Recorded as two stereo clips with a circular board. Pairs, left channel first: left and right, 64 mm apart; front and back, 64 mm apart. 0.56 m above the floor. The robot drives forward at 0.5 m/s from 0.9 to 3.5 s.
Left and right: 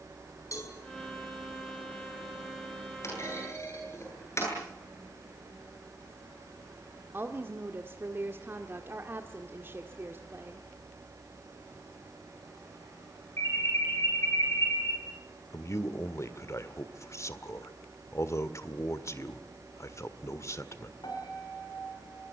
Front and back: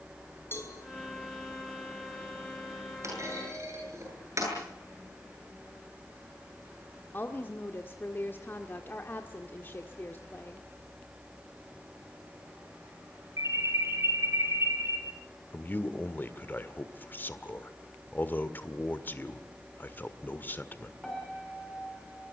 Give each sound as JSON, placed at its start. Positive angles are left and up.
{"t": 0.5, "sound": "a cowbell", "azimuth_deg": 50, "distance_m": 5.5}
{"t": 3.0, "sound": "a clunk", "azimuth_deg": 135, "distance_m": 9.5}
{"t": 7.1, "sound": "a woman speaking", "azimuth_deg": -45, "distance_m": 1.7}
{"t": 13.4, "sound": "an alarm", "azimuth_deg": 140, "distance_m": 9.0}
{"t": 15.5, "sound": "a man speaking", "azimuth_deg": 55, "distance_m": 1.8}
{"t": 21.0, "sound": "a piano", "azimuth_deg": 85, "distance_m": 6.5}